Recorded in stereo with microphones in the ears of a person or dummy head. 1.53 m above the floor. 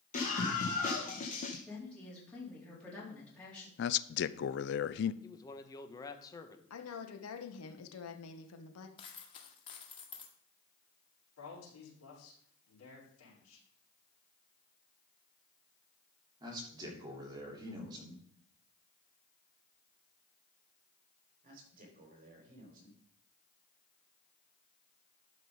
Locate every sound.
0.1 s a scream: 45° left (ahead or behind), 1.4 m; by 1.6 s 40° left (ahead or behind), 0.7 m
1.7 s a woman speaking: 5° left (ahead or behind), 4 m
3.8 s a man speaking: 60° left (ahead or behind), 0.5 m
5.2 s a man speaking: 20° left (ahead or behind), 1.2 m
6.7 s a woman speaking: 85° left, 1.2 m
9.0 s a dropped coin: 30° left (ahead or behind), 1.7 m
11.4 s a man speaking: 85° left, 4.5 m
16.4 s a man speaking: 25° right (ahead or behind), 3 m
21.4 s a man speaking: 50° right (ahead or behind), 5 m